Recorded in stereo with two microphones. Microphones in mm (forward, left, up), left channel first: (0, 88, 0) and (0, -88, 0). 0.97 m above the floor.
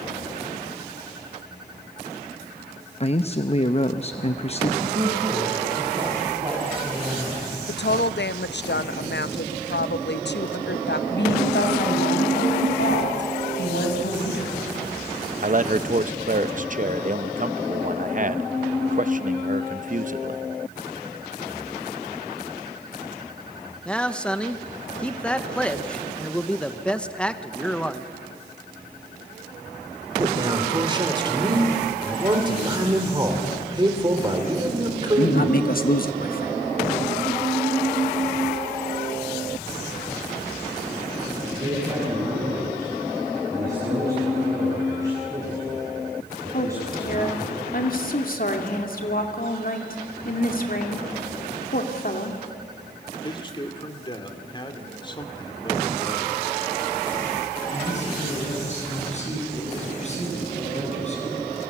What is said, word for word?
I instantly arose and proceeded. The total damage done amounted to probably two hundred thousand. I led her towards the cleric's chair, the only comfortable one I had, questioning her confusedly. Now, Sonny, keep that pledge, and it will be the best act of your life. Put down four cents for me, and one to Diamond Hall, paid for by you. Do not make us lose it, my friend. Oh, Kara, I'm so sorry he has to walk all night in this rain. Poor fellow. His escape from death had something very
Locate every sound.
3.0 s a man speaking: 35° left (ahead or behind), 0.7 m
4.8 s a man speaking: 30° right (ahead or behind), 6.5 m
7.7 s a woman speaking: 75° left (ahead or behind), 0.7 m
11.1 s a woman speaking: 85° left, 5.5 m
15.4 s a man speaking: 50° right (ahead or behind), 0.8 m
23.9 s a man speaking: 5° left (ahead or behind), 1.0 m
30.2 s a man speaking: 25° right (ahead or behind), 3 m
35.2 s a man speaking: 55° left (ahead or behind), 1.5 m
41.5 s a man speaking: 20° right (ahead or behind), 8 m
46.5 s a woman speaking: 55° left (ahead or behind), 2.5 m
53.2 s a man speaking: 25° left (ahead or behind), 2.5 m
57.7 s a man speaking: 40° left (ahead or behind), 9.5 m